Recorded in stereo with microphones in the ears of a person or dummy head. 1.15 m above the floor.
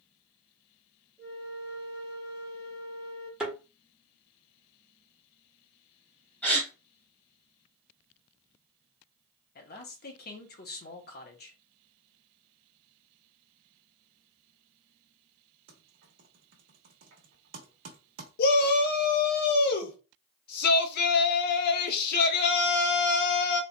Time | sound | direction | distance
1.2 | a flute | 10° left (ahead or behind) | 1.7 m
3.4 | a thud | 5° right (ahead or behind) | 1.4 m
6.4 | a gasp | 5° left (ahead or behind) | 1.8 m
9.6 | a man speaking | 50° left (ahead or behind) | 1.1 m
15.7 | typing on a keyboard | 60° right (ahead or behind) | 1.2 m
18.4 | a shout | 60° left (ahead or behind) | 1.0 m